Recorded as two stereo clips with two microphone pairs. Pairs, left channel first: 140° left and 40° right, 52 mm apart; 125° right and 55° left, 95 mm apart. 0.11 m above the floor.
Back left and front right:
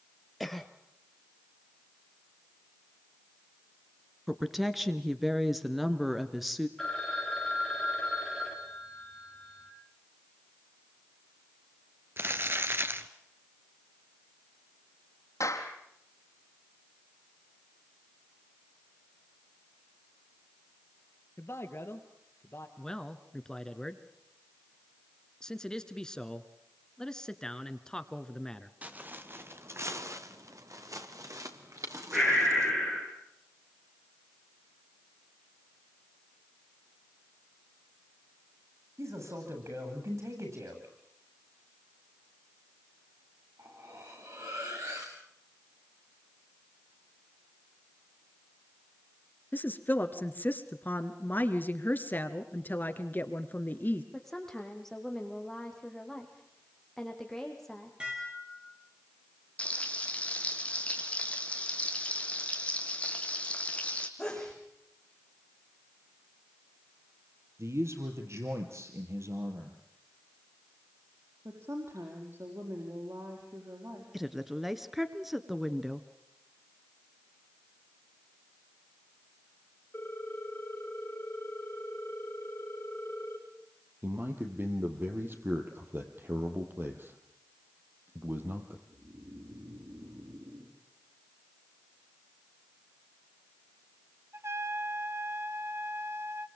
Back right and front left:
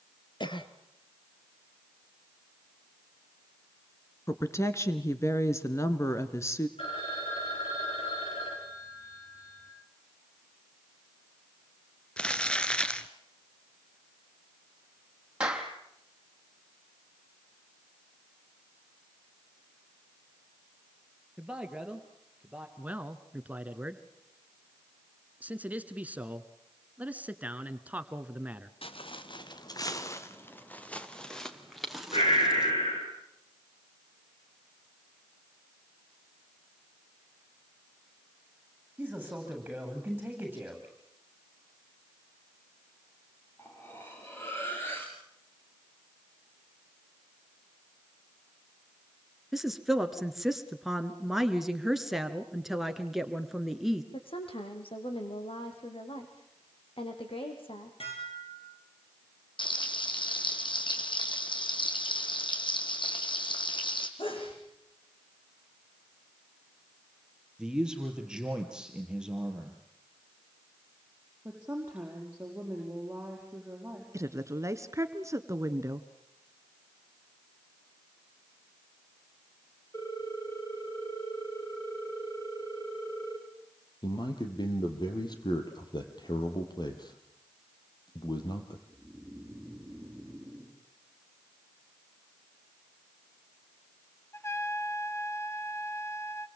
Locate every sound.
0.4 s a cough: 135° right, 2 m
4.3 s a woman speaking: 130° right, 1.6 m
6.8 s a phone ringing: 140° right, 7.5 m
12.2 s crumpling: 50° right, 1.4 m
15.4 s a clap: 135° left, 3.5 m
21.4 s a man speaking: 130° left, 2.5 m
22.8 s a man speaking: 90° left, 1.4 m
28.8 s footsteps: 105° right, 2.5 m; by 32.7 s 30° right, 4.5 m
32.1 s breathing: 120° right, 6.5 m
39.0 s a man speaking: 20° right, 9 m
43.6 s cutlery clinking: 60° right, 6.5 m
49.5 s a woman speaking: 140° left, 1.8 m
54.1 s a woman speaking: 140° right, 4.5 m
58.0 s dishes clattering: 115° right, 5 m
59.6 s frying: 155° right, 2.5 m
64.2 s a sneeze: 145° right, 8 m
67.6 s a man speaking: 25° right, 3.5 m
71.5 s a woman speaking: 20° right, 4.5 m
74.1 s a woman speaking: 40° left, 1.4 m
79.9 s a ringtone: 175° right, 6.5 m
84.0 s a man speaking: 90° right, 3.5 m
88.9 s snoring: 30° right, 10 m
94.3 s a trumpet: 70° right, 0.8 m